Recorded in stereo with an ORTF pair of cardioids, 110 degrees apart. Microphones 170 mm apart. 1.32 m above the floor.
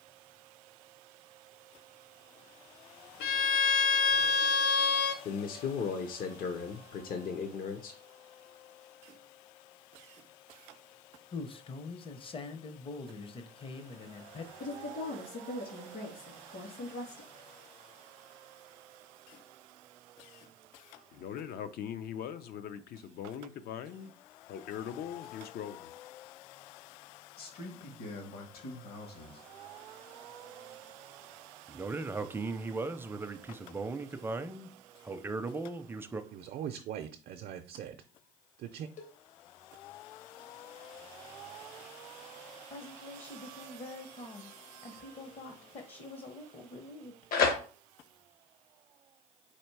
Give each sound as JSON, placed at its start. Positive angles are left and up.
{"t": 3.2, "sound": "a violin", "azimuth_deg": 65, "distance_m": 0.6}
{"t": 5.2, "sound": "a man speaking", "azimuth_deg": 60, "distance_m": 0.8}
{"t": 11.3, "sound": "a man speaking", "azimuth_deg": 30, "distance_m": 0.7}
{"t": 14.6, "sound": "a woman speaking", "azimuth_deg": 65, "distance_m": 3.0}
{"t": 21.1, "sound": "a man speaking", "azimuth_deg": 70, "distance_m": 0.5}
{"t": 27.4, "sound": "a man speaking", "azimuth_deg": 65, "distance_m": 1.7}
{"t": 31.7, "sound": "a man speaking", "azimuth_deg": -15, "distance_m": 0.5}
{"t": 36.3, "sound": "a man speaking", "azimuth_deg": -65, "distance_m": 0.5}
{"t": 39.0, "sound": "a cowbell", "azimuth_deg": 50, "distance_m": 0.8}
{"t": 42.7, "sound": "a woman speaking", "azimuth_deg": 35, "distance_m": 0.7}
{"t": 47.3, "sound": "tearing paper", "azimuth_deg": 60, "distance_m": 1.1}